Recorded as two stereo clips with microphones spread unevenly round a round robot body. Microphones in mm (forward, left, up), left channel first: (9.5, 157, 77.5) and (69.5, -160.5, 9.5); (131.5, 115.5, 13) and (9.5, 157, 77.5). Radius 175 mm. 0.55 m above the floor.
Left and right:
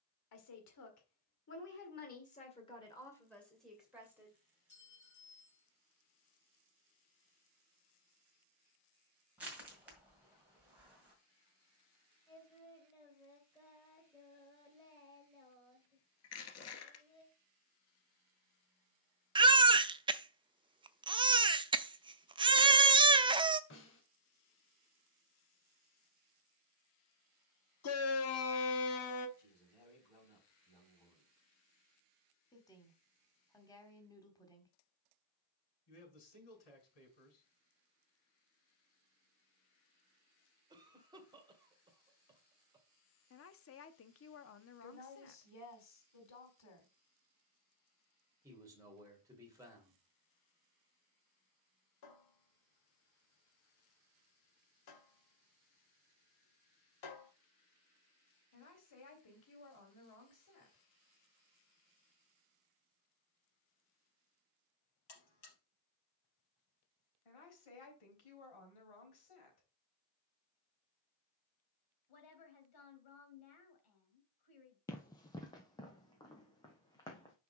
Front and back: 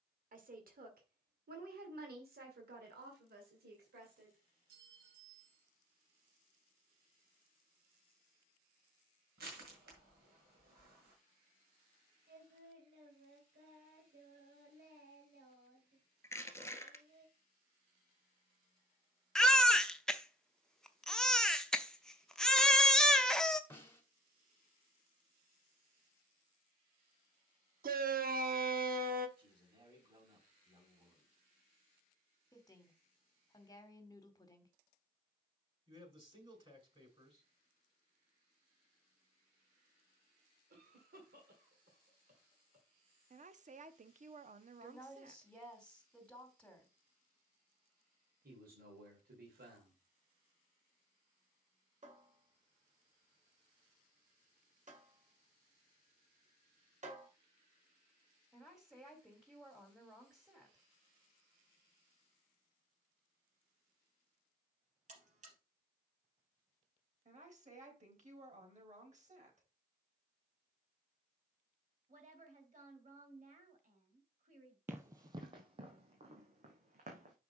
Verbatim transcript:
I say took. When we had money, Cypher got it off of us, as he expressed it. Choose a very grown-up young woman. fifteen. Hungarian noodle pudding. You have the single tax papers. And I say I think you are on the wrong step. Yes, the doctor. He was nowhere to be found. And I say I think you are on the wrong step. And I say I think you are on the wrong step. Whatever has gone wrong now, Anne? Queried...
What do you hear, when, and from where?
0.3 s a woman speaking: 135° left, 2 m; by 4.4 s 155° right, 2.5 m
4.7 s a clink: 175° left, 3.5 m
9.4 s crushing: 165° right, 2.0 m
12.3 s singing: straight behind, 2.5 m
16.2 s crushing: 60° left, 1.7 m
19.4 s a baby crying: 40° right, 0.6 m
23.7 s a snare drum: 45° left, 2.5 m
27.8 s a shout: 145° left, 1.1 m
29.4 s a man speaking: 105° left, 4.5 m
32.5 s a woman speaking: 15° left, 1.6 m
35.9 s a man speaking: 110° left, 5 m
40.7 s a cough: 150° right, 1.5 m
43.3 s a woman speaking: 130° left, 0.8 m
44.8 s a woman speaking: 60° left, 3 m
48.4 s a man speaking: 155° right, 2.5 m
52.0 s a cupboard door: 120° left, 2.0 m
58.5 s a woman speaking: 65° left, 3.5 m
65.1 s a buzzer: 145° left, 3 m
67.2 s a woman speaking: 125° left, 4 m
72.1 s a woman speaking: 130° left, 3 m
74.9 s running footsteps: 160° left, 0.6 m; by 77.3 s 175° left, 1.8 m